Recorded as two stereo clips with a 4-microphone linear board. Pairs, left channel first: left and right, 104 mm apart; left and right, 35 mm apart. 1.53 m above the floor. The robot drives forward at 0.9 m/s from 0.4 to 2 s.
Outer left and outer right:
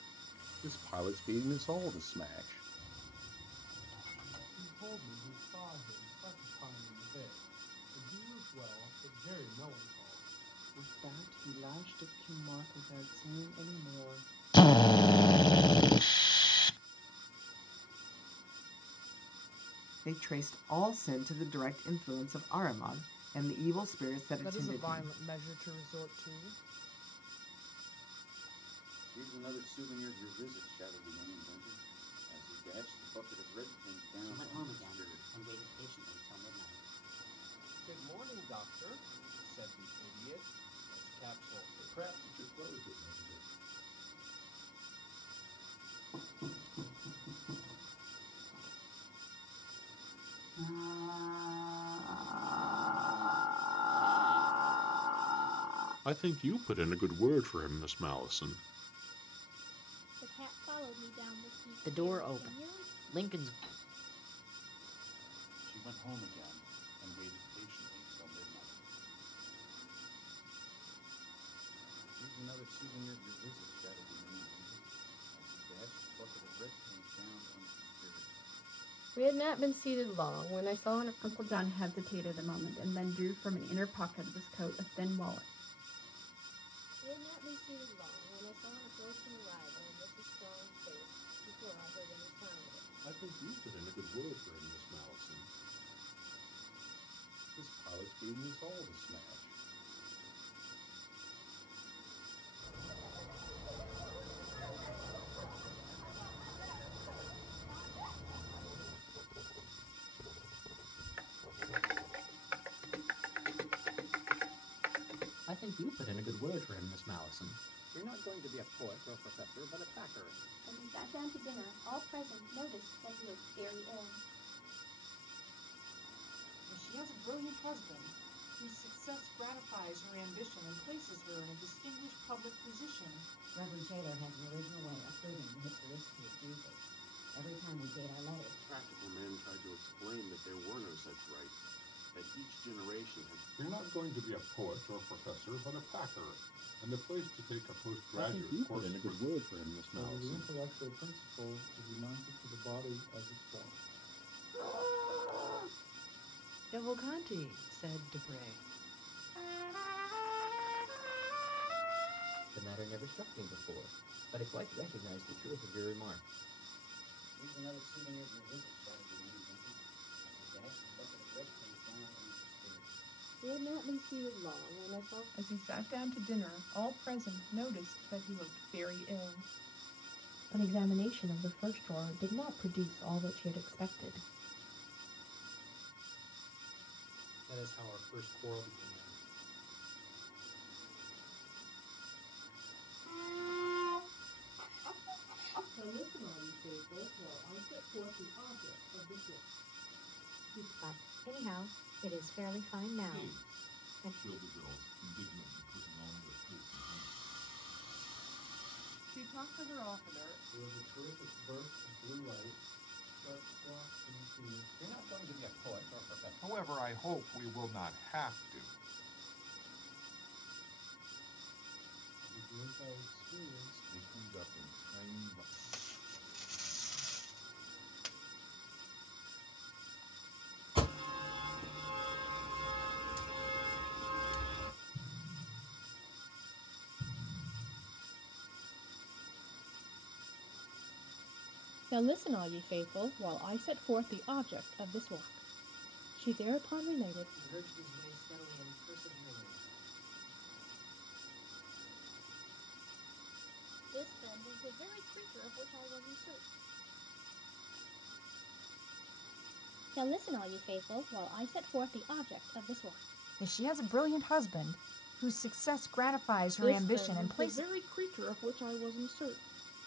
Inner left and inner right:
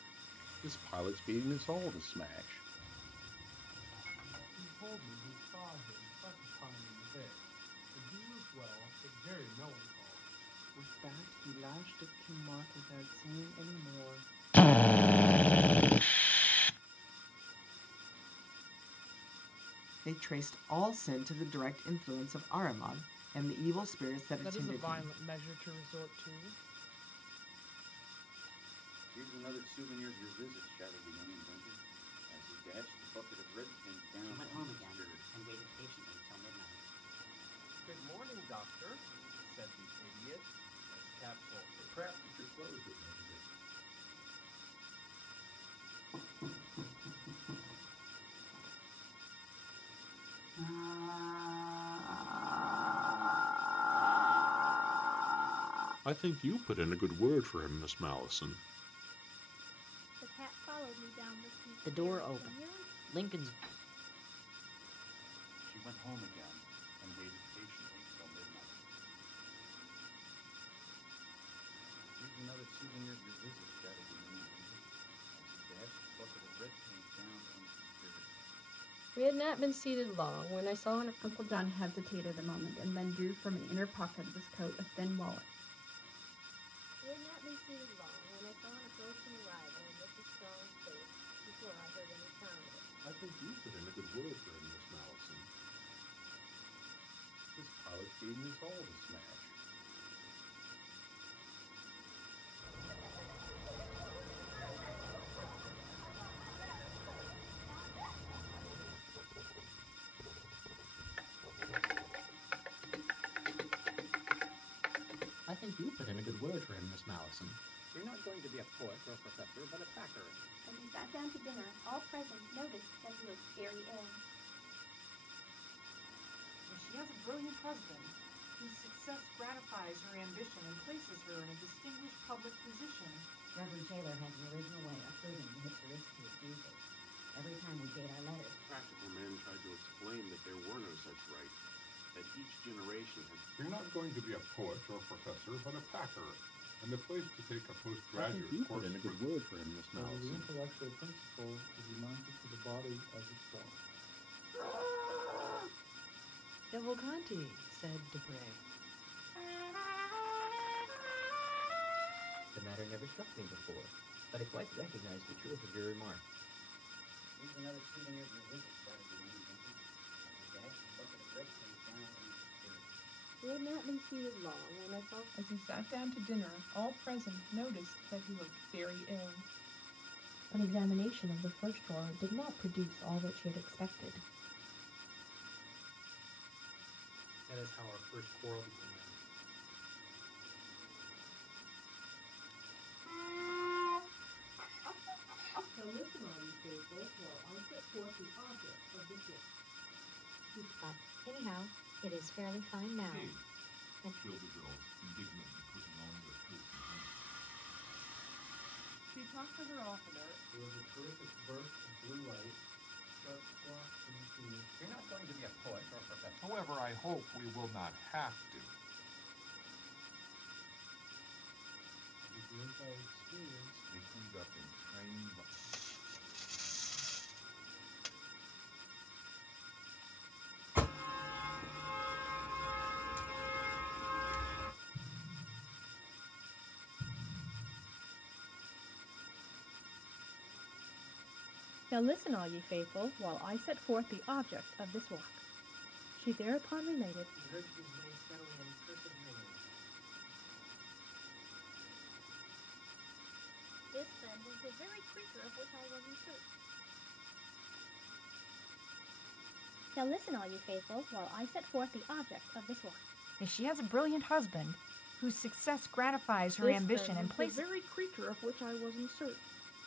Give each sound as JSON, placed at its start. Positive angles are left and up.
{"t": 0.6, "sound": "a man speaking", "side_deg": -20, "distance_m": 1.0}
{"t": 2.8, "sound": "a microwave", "side_deg": -65, "distance_m": 2.5}
{"t": 4.6, "sound": "a man speaking", "side_deg": -60, "distance_m": 2.0}
{"t": 10.8, "sound": "a woman speaking", "side_deg": -60, "distance_m": 1.5}
{"t": 14.5, "sound": "a drill", "side_deg": 50, "distance_m": 0.6}
{"t": 20.1, "sound": "a man speaking", "side_deg": 25, "distance_m": 1.0}
{"t": 24.4, "sound": "a woman speaking", "side_deg": 35, "distance_m": 0.5}
{"t": 29.1, "sound": "a man speaking", "side_deg": -45, "distance_m": 3.5}
{"t": 34.2, "sound": "a man speaking", "side_deg": -50, "distance_m": 4.5}
{"t": 37.9, "sound": "a man speaking", "side_deg": -85, "distance_m": 1.9}
{"t": 41.8, "sound": "a man speaking", "side_deg": -80, "distance_m": 7.5}
{"t": 46.1, "sound": "knocking", "side_deg": -70, "distance_m": 4.5}
{"t": 50.6, "sound": "frying", "side_deg": -70, "distance_m": 5.0}
{"t": 56.0, "sound": "a man speaking", "side_deg": 0, "distance_m": 0.6}
{"t": 60.2, "sound": "a woman speaking", "side_deg": -65, "distance_m": 0.8}
{"t": 61.9, "sound": "a man speaking", "side_deg": -5, "distance_m": 0.6}
{"t": 63.6, "sound": "a piano", "side_deg": -70, "distance_m": 8.0}
{"t": 65.7, "sound": "a man speaking", "side_deg": -80, "distance_m": 3.0}
{"t": 72.2, "sound": "a man speaking", "side_deg": -45, "distance_m": 2.5}
{"t": 79.2, "sound": "a woman speaking", "side_deg": 15, "distance_m": 0.7}
{"t": 81.2, "sound": "a woman speaking", "side_deg": -5, "distance_m": 1.4}
{"t": 87.0, "sound": "a woman speaking", "side_deg": -90, "distance_m": 2.0}
{"t": 93.0, "sound": "a man speaking", "side_deg": -75, "distance_m": 1.6}
{"t": 97.6, "sound": "a man speaking", "side_deg": -70, "distance_m": 5.5}
{"t": 102.6, "sound": "laughter", "side_deg": -45, "distance_m": 3.5}
{"t": 109.1, "sound": "writing", "side_deg": -40, "distance_m": 3.5}
{"t": 111.2, "sound": "typing on a keyboard", "side_deg": -25, "distance_m": 0.8}
{"t": 115.5, "sound": "a man speaking", "side_deg": 10, "distance_m": 1.1}
{"t": 117.9, "sound": "a man speaking", "side_deg": -40, "distance_m": 1.1}
{"t": 120.6, "sound": "a woman speaking", "side_deg": -50, "distance_m": 4.5}
{"t": 126.7, "sound": "a woman speaking", "side_deg": -85, "distance_m": 4.0}
{"t": 133.6, "sound": "a woman speaking", "side_deg": -60, "distance_m": 2.0}
{"t": 138.7, "sound": "a man speaking", "side_deg": -45, "distance_m": 3.0}
{"t": 143.6, "sound": "a man speaking", "side_deg": -60, "distance_m": 3.0}
{"t": 148.2, "sound": "a man speaking", "side_deg": -60, "distance_m": 0.7}
{"t": 149.9, "sound": "a man speaking", "side_deg": -50, "distance_m": 1.5}
{"t": 154.5, "sound": "a scream", "side_deg": -75, "distance_m": 6.0}
{"t": 156.7, "sound": "a woman speaking", "side_deg": -5, "distance_m": 1.0}
{"t": 159.3, "sound": "a trumpet", "side_deg": -25, "distance_m": 1.8}
{"t": 162.6, "sound": "a man speaking", "side_deg": -50, "distance_m": 2.0}
{"t": 167.4, "sound": "a man speaking", "side_deg": -85, "distance_m": 8.5}
{"t": 173.4, "sound": "a woman speaking", "side_deg": -75, "distance_m": 2.0}
{"t": 175.3, "sound": "a woman speaking", "side_deg": -5, "distance_m": 2.0}
{"t": 180.5, "sound": "a woman speaking", "side_deg": 5, "distance_m": 1.2}
{"t": 187.5, "sound": "a man speaking", "side_deg": -85, "distance_m": 4.5}
{"t": 193.1, "sound": "a shout", "side_deg": -80, "distance_m": 2.0}
{"t": 195.8, "sound": "a woman speaking", "side_deg": -55, "distance_m": 5.0}
{"t": 200.8, "sound": "a woman speaking", "side_deg": -15, "distance_m": 2.0}
{"t": 203.1, "sound": "a man speaking", "side_deg": -60, "distance_m": 6.0}
{"t": 206.7, "sound": "sawing", "side_deg": -60, "distance_m": 4.5}
{"t": 209.1, "sound": "a woman speaking", "side_deg": -5, "distance_m": 2.5}
{"t": 210.5, "sound": "a man speaking", "side_deg": -80, "distance_m": 4.5}
{"t": 214.8, "sound": "a man speaking", "side_deg": -75, "distance_m": 3.0}
{"t": 216.4, "sound": "a man speaking", "side_deg": 10, "distance_m": 1.1}
{"t": 222.2, "sound": "a man speaking", "side_deg": -60, "distance_m": 4.0}
{"t": 223.9, "sound": "a man speaking", "side_deg": -70, "distance_m": 2.5}
{"t": 225.5, "sound": "tape being pulled", "side_deg": -5, "distance_m": 2.0}
{"t": 230.8, "sound": "an alarm", "side_deg": -80, "distance_m": 4.5}
{"t": 234.9, "sound": "an explosion", "side_deg": -5, "distance_m": 2.5}
{"t": 241.9, "sound": "a woman speaking", "side_deg": -65, "distance_m": 0.7}
{"t": 247.3, "sound": "a man speaking", "side_deg": -80, "distance_m": 4.5}
{"t": 253.9, "sound": "a woman speaking", "side_deg": -65, "distance_m": 1.3}
{"t": 260.0, "sound": "a woman speaking", "side_deg": -70, "distance_m": 0.8}
{"t": 263.4, "sound": "a woman speaking", "side_deg": 40, "distance_m": 0.5}
{"t": 266.6, "sound": "a woman speaking", "side_deg": -60, "distance_m": 0.6}